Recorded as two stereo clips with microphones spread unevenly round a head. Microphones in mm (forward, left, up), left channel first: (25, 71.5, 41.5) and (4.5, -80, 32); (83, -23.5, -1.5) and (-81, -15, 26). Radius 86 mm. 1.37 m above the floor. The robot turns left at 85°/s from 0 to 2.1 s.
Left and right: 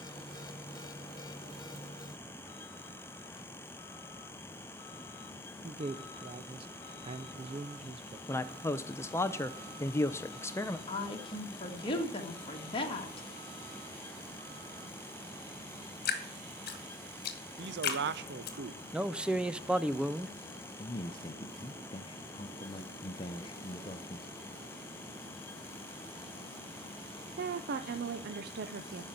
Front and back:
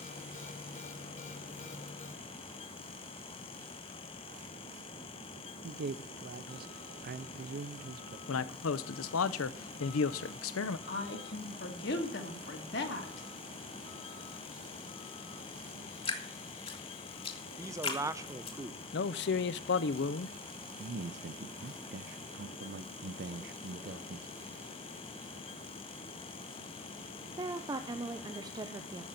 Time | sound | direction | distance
5.6 | a man speaking | 150° right | 0.5 m
8.3 | a man speaking | 10° left | 0.5 m
10.9 | a woman speaking | 25° left | 2 m
16.1 | dripping | 60° left | 1.6 m
17.6 | a man speaking | 110° right | 0.7 m
18.9 | a man speaking | 15° right | 0.6 m
20.8 | a man speaking | 145° left | 0.5 m
27.4 | a woman speaking | 115° right | 0.7 m